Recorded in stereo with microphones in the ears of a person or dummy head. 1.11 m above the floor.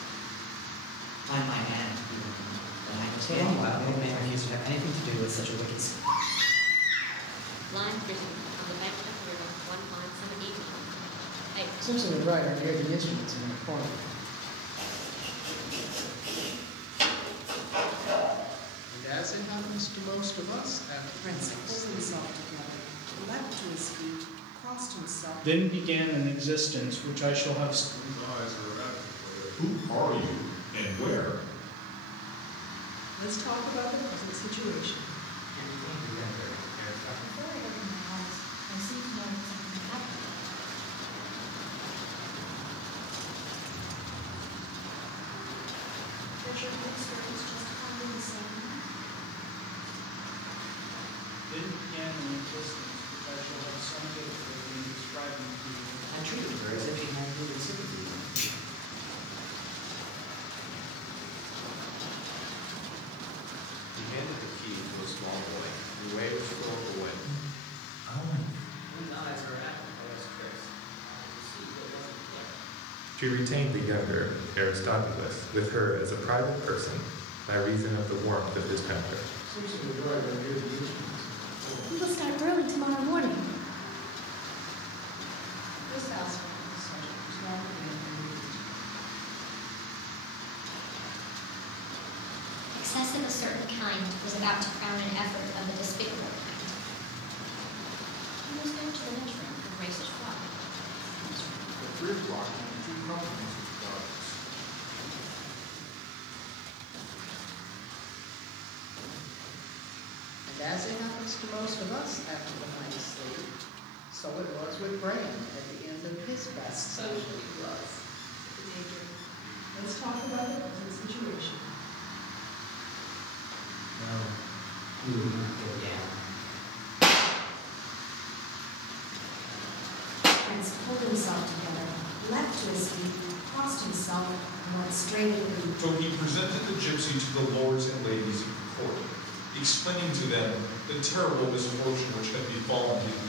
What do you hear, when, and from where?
1.3 s a man speaking: 60° left (ahead or behind), 1.5 m
3.3 s a man speaking: 30° left (ahead or behind), 0.8 m
6.0 s a baby crying: 40° left (ahead or behind), 1.5 m
7.7 s a woman speaking: 30° right (ahead or behind), 0.6 m
11.8 s a man speaking: 20° right (ahead or behind), 0.7 m
14.8 s chopping: 35° right (ahead or behind), 1.4 m
18.9 s a woman speaking: 50° left (ahead or behind), 0.7 m
21.2 s a woman speaking: 50° right (ahead or behind), 0.6 m
25.4 s a man speaking: 40° right (ahead or behind), 0.5 m
27.9 s a man speaking: 25° left (ahead or behind), 1.4 m
29.6 s a man speaking: 40° left (ahead or behind), 1.3 m
33.2 s a woman speaking: 50° left (ahead or behind), 0.8 m
35.5 s a man speaking: 55° left (ahead or behind), 1.5 m
37.2 s a woman speaking: 5° right (ahead or behind), 1.2 m
43.7 s a phone buzzing: 40° right (ahead or behind), 0.8 m
46.4 s a woman speaking: 15° right (ahead or behind), 1.9 m
51.5 s a man speaking: 25° left (ahead or behind), 1.9 m
56.1 s a man speaking: 40° right (ahead or behind), 0.8 m
58.4 s a clunk: 40° left (ahead or behind), 1.1 m
64.0 s a man speaking: 55° left (ahead or behind), 0.8 m
67.2 s a man speaking: 70° left (ahead or behind), 1.7 m
68.9 s a man speaking: 60° left (ahead or behind), 1.4 m
73.2 s a man speaking: 55° right (ahead or behind), 0.8 m
79.5 s a man speaking: 10° right (ahead or behind), 2 m
81.9 s a woman speaking: 15° right (ahead or behind), 0.7 m
85.9 s a woman speaking: 45° left (ahead or behind), 1.1 m
92.7 s a woman speaking: 85° left, 1.2 m
98.5 s a woman speaking: 5° left (ahead or behind), 0.9 m
101.8 s a man speaking: centre (ahead or behind), 0.8 m
110.5 s a woman speaking: 15° left (ahead or behind), 0.8 m
116.7 s a woman speaking: centre (ahead or behind), 0.9 m
119.7 s a woman speaking: 10° left (ahead or behind), 1.7 m
123.9 s a man speaking: 5° right (ahead or behind), 2 m
127.0 s a gunshot: centre (ahead or behind), 0.8 m
130.4 s a woman speaking: 50° left (ahead or behind), 1.5 m
135.8 s a man speaking: 65° left (ahead or behind), 1.6 m